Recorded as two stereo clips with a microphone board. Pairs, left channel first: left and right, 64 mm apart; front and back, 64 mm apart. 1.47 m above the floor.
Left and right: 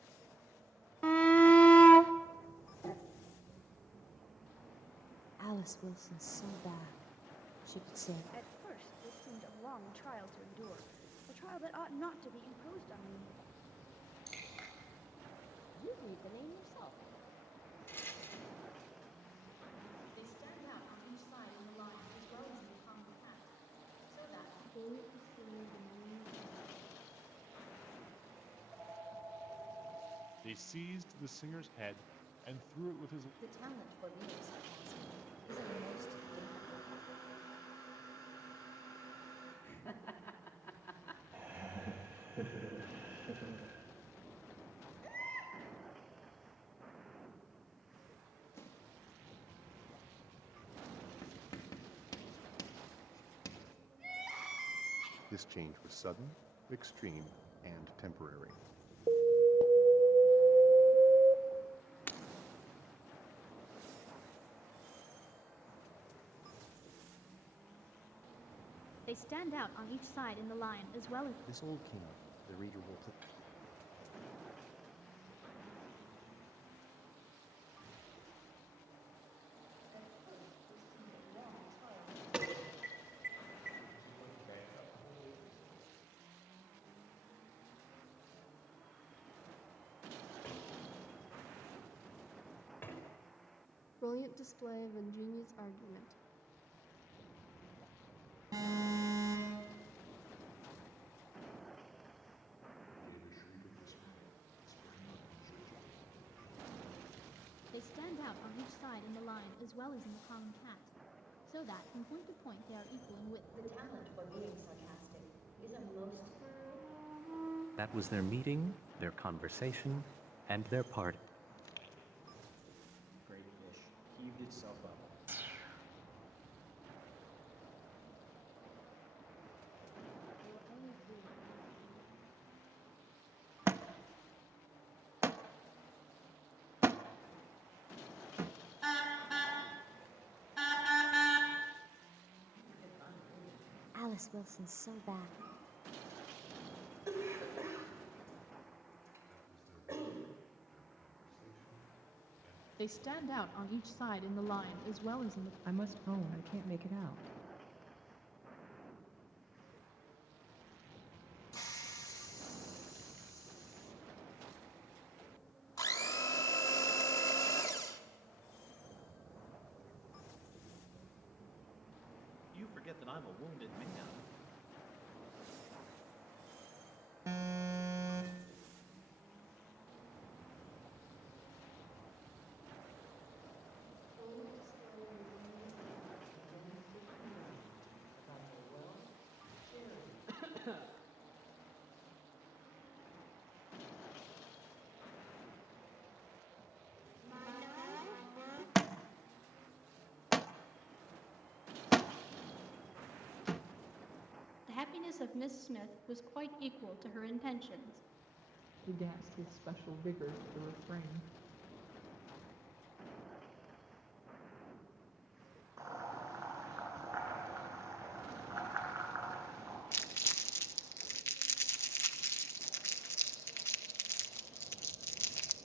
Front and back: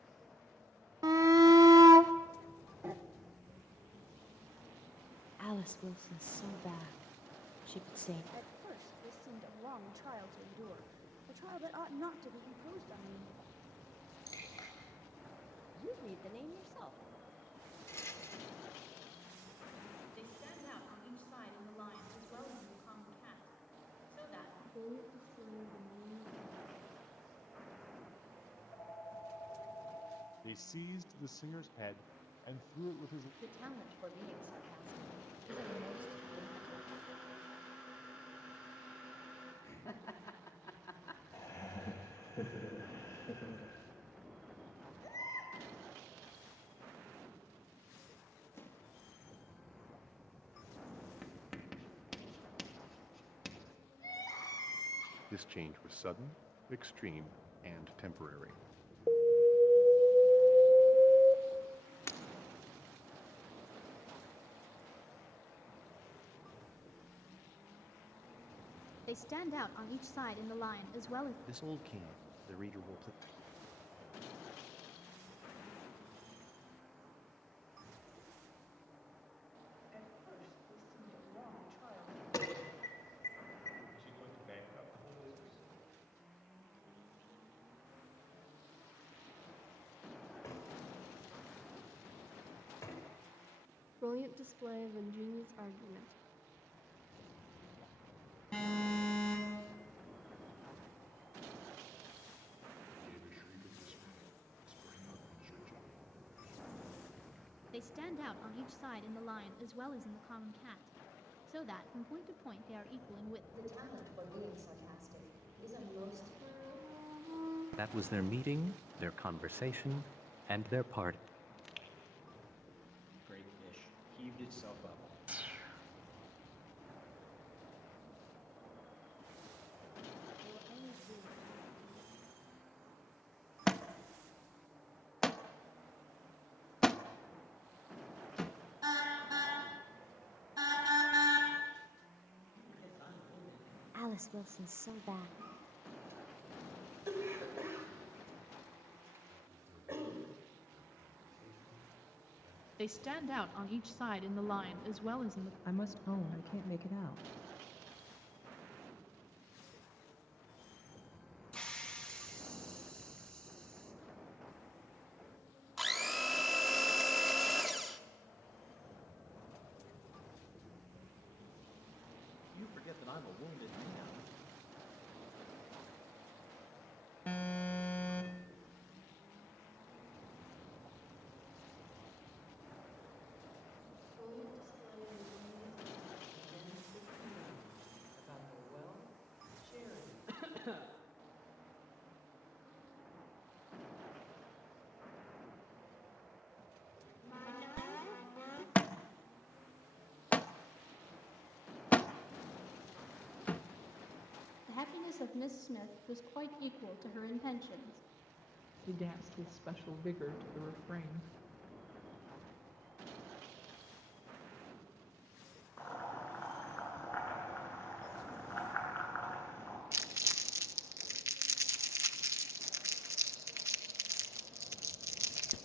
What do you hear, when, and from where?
1.0 s a shout: 160° left, 1.1 m
2.8 s breathing: 130° left, 2 m
5.4 s a woman speaking: 70° left, 1.1 m
8.3 s a woman speaking: 160° left, 1.3 m
14.3 s dripping: 5° left, 9.5 m
15.8 s a woman speaking: 85° left, 1.2 m
17.9 s a rattle: 40° left, 2.5 m
20.2 s a woman speaking: 70° left, 6.5 m
24.7 s a woman speaking: 115° left, 3 m
28.5 s a phone ringing: 5° right, 5 m
30.4 s a man speaking: 5° left, 0.8 m
33.4 s a woman speaking: 115° right, 3 m
35.5 s a blender: 105° left, 9 m
39.6 s laughter: 35° left, 3.5 m
41.3 s laughter: 30° right, 2.5 m
45.0 s a baby crying: 20° left, 5.5 m
48.5 s an explosion: 50° left, 2.5 m
51.2 s writing: 90° left, 2.5 m
54.0 s crying: 10° right, 4 m
55.3 s a man speaking: 110° right, 0.7 m
59.1 s an alarm: 105° right, 1.6 m
62.1 s breaking glass: 35° left, 1.8 m
69.1 s a woman speaking: 35° left, 1.0 m
71.5 s a man speaking: 105° left, 0.8 m
73.2 s a microwave: 25° right, 8 m
79.9 s a woman speaking: 95° right, 7 m
82.3 s an alarm: 15° right, 4 m
83.9 s a man speaking: 95° left, 7.5 m
90.4 s a door slam: 35° left, 5.5 m
94.0 s a woman speaking: 125° left, 0.8 m
98.5 s an alarm: 80° right, 10 m
102.9 s a man speaking: 105° left, 5 m
107.7 s a woman speaking: 95° left, 0.9 m
113.5 s a woman speaking: 150° right, 7 m
116.4 s a flute: 155° right, 4 m
117.8 s a man speaking: 130° right, 0.6 m
121.3 s a pop: 95° left, 3 m
123.2 s a man speaking: 75° right, 3.5 m
125.3 s a whoosh: 125° right, 1.7 m
130.4 s a woman speaking: 90° left, 2 m
133.7 s a thud: 80° right, 1.0 m
138.8 s a car horn: 175° right, 7 m
142.5 s a man speaking: 40° right, 9 m
143.9 s a woman speaking: 130° right, 0.7 m
145.4 s a cough: 130° right, 6.5 m
149.3 s a man speaking: 175° left, 4.5 m
152.8 s a woman speaking: 100° left, 1.4 m
155.7 s a woman speaking: 40° right, 1.1 m
161.5 s a hiss: 75° left, 2.5 m
165.8 s a blender: 90° left, 1.6 m
172.5 s a man speaking: 10° left, 2 m
177.3 s an alarm: 60° right, 1.2 m
184.2 s a woman speaking: 100° right, 7.5 m
186.3 s a woman speaking: 90° left, 7 m
190.3 s a cough: 125° right, 2.0 m
197.0 s a cupboard door: 50° right, 2.0 m
198.8 s a thud: straight ahead, 0.8 m
204.7 s a woman speaking: straight ahead, 3 m
208.9 s a woman speaking: 95° right, 1.4 m
215.8 s boiling: 55° right, 8 m
219.9 s crumpling: 140° left, 1.5 m